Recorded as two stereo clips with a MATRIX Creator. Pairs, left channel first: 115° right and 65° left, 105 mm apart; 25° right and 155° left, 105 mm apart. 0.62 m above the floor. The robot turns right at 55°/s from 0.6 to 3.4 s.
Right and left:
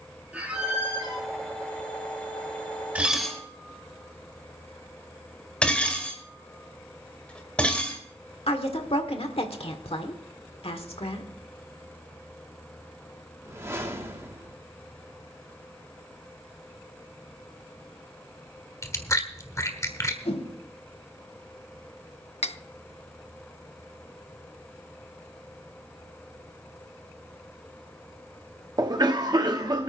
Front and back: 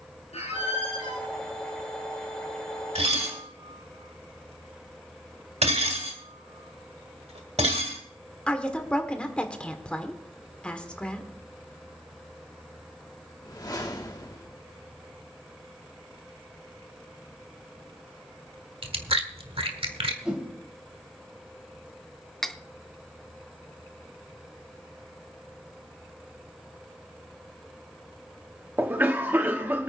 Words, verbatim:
Are you so broken up that you can't play? Asked Scrap.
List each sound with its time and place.
0.3 s a squeak: 10° right, 2.5 m; by 1.3 s 25° left, 2.5 m
3.0 s dishes clattering: 145° left, 1.8 m; by 8.0 s 165° left, 1.8 m
8.5 s a woman speaking: 100° right, 1.5 m
13.4 s a whoosh: 10° left, 1.4 m
18.8 s chewing: 175° right, 1.3 m
20.2 s a whoosh: 120° right, 2.5 m
22.4 s cutlery clinking: 110° right, 0.6 m
28.8 s a cough: 95° left, 0.7 m